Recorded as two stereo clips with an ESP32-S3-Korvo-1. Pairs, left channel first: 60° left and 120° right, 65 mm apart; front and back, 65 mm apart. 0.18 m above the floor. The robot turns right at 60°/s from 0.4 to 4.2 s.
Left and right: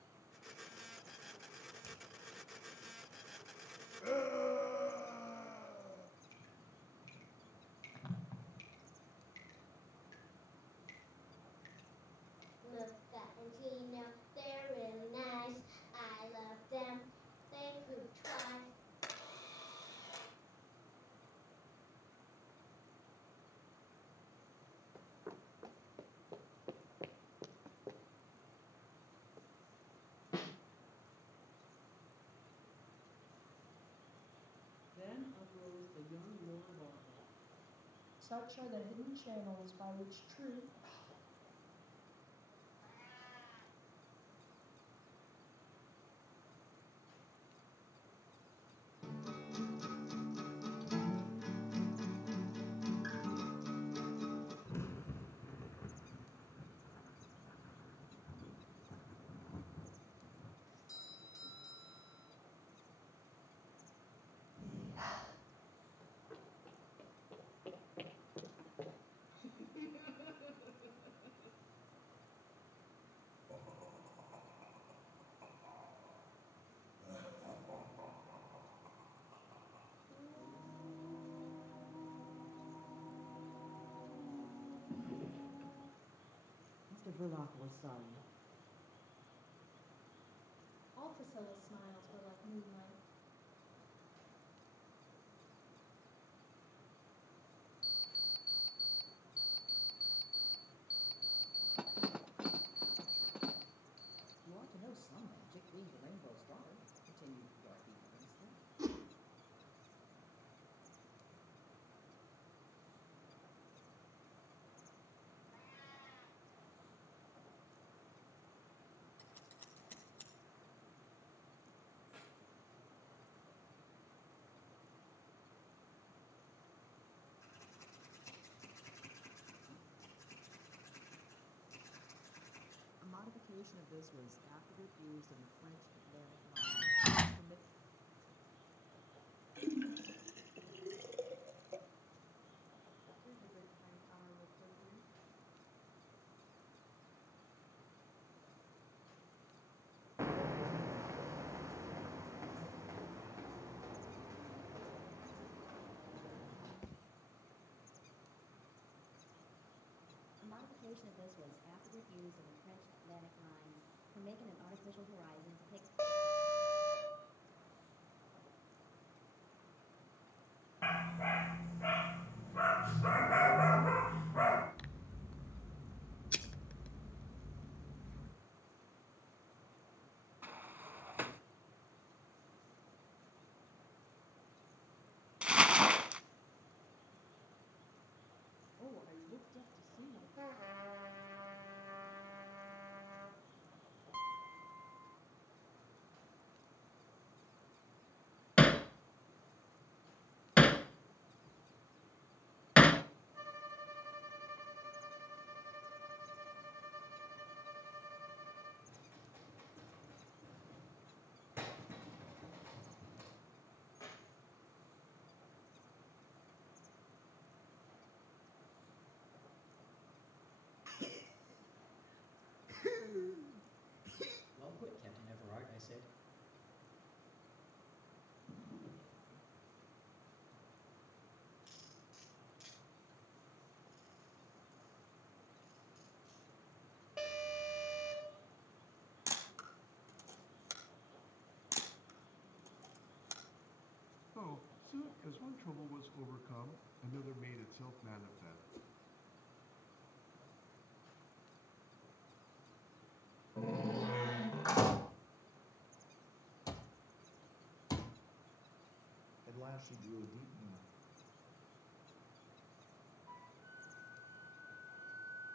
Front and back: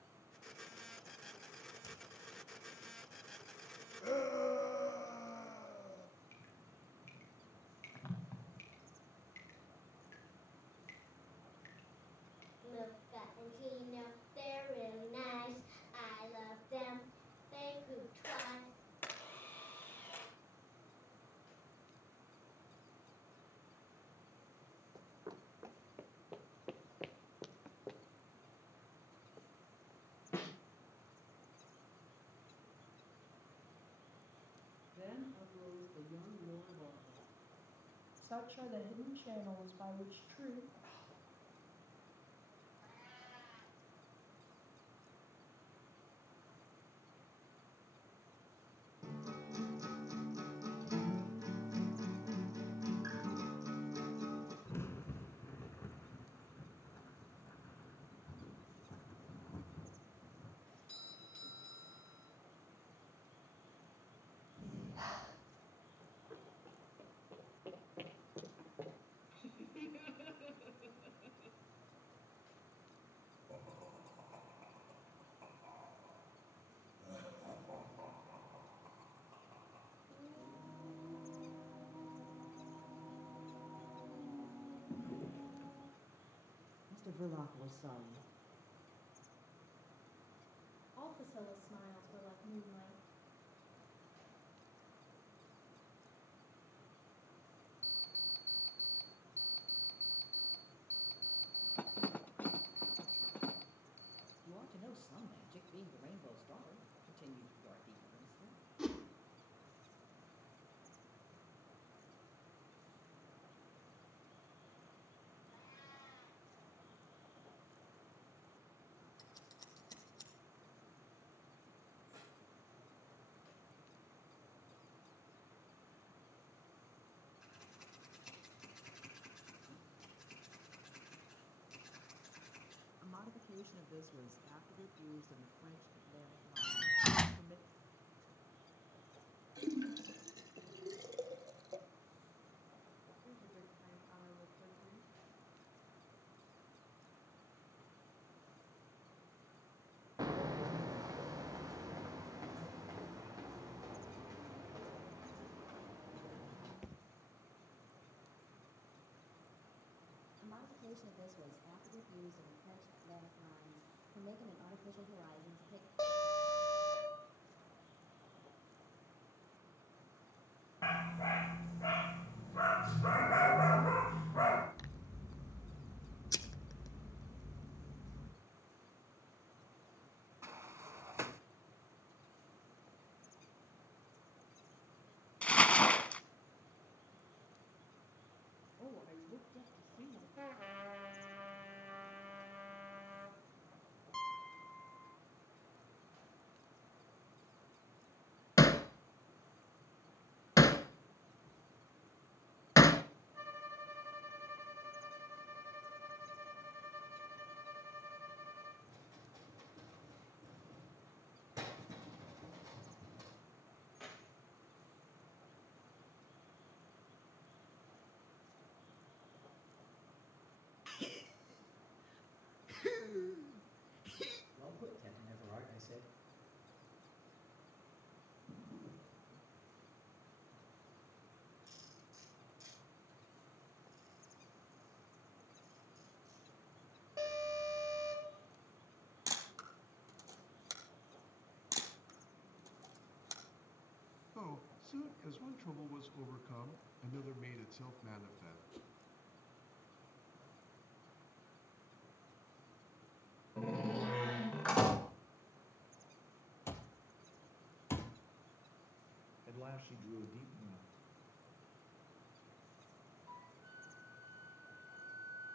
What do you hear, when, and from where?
1.8 s a finger snap: 20° left, 7.5 m; by 2.0 s 25° left, 7.5 m
4.0 s a shout: 5° left, 5 m; by 6.1 s 15° left, 5 m
6.3 s dripping: 50° left, 6 m
12.6 s singing: 65° left, 9 m
18.2 s a camera shutter: 55° left, 4.5 m
24.9 s running footsteps: 170° left, 0.5 m; by 29.5 s 80° right, 2.5 m
30.3 s a snare drum: 50° left, 5.5 m
35.0 s a woman speaking: 125° left, 5 m
38.2 s a woman speaking: 125° right, 6.5 m
40.8 s breathing: 55° left, 9 m
42.8 s a cat meowing: 105° left, 5.5 m
49.0 s a guitar: 155° left, 6 m
54.6 s a crack: 30° left, 1.1 m
60.7 s a doorbell: 70° left, 4.5 m
64.6 s breathing: 165° right, 8 m
66.0 s running footsteps: 135° left, 6.5 m; by 68.9 s 125° left, 8 m
69.3 s laughter: 75° left, 4.5 m
73.5 s laughter: 160° right, 8.5 m
80.1 s singing: 110° left, 4.5 m
84.9 s a drawer: 50° right, 1.0 m
86.9 s a man speaking: 175° right, 4 m
91.0 s a woman speaking: 55° left, 6.5 m
97.8 s an alarm clock: 50° right, 0.7 m
104.5 s a man speaking: 75° left, 5 m
108.8 s a whoosh: 100° right, 3.5 m
115.5 s a cat meowing: 20° left, 5.5 m
119.2 s scissors: straight ahead, 2.5 m
122.1 s keys jangling: 170° left, 8.5 m
127.4 s scissors: 100° left, 8.5 m
133.0 s a woman speaking: 140° right, 1.8 m
136.6 s a door slam: 45° left, 0.7 m
139.6 s a splash: 170° right, 1.1 m
143.2 s a woman speaking: 105° left, 7.5 m
150.2 s footsteps: 165° right, 0.9 m; by 156.7 s 155° right, 7.5 m
156.8 s a thud: 100° left, 2.0 m
160.4 s a woman speaking: 175° left, 4 m
166.0 s an alarm: 15° left, 8.5 m
170.8 s a dog barking: 20° left, 6 m
174.8 s scissors: 10° right, 0.9 m
180.4 s a sliding door: 165° right, 0.6 m
185.4 s crumpling: 60° right, 0.8 m
188.8 s a woman speaking: 60° left, 5 m
190.4 s a trumpet: 115° right, 4.5 m
194.1 s a piano: 75° right, 0.6 m
198.6 s hammering: 10° right, 0.9 m
203.3 s a violin: 145° right, 1.6 m
208.9 s a rattle: 175° right, 5 m
213.9 s keys jangling: 85° left, 8 m
220.9 s a gasp: 95° right, 1.7 m
224.6 s a man speaking: 145° left, 8 m
228.5 s a drawer: 130° left, 3.5 m
231.7 s cutlery clinking: 160° left, 8.5 m
237.2 s an alarm: 160° left, 5.5 m
239.3 s a camera shutter: 160° right, 2.5 m
244.3 s a man speaking: 65° left, 1.9 m
248.7 s a whoosh: 100° left, 3 m
253.6 s a door slam: 75° left, 7 m
256.7 s an alarm clock: 50° left, 1.9 m
259.5 s a man speaking: 125° right, 4 m
263.3 s a flute: 165° right, 3 m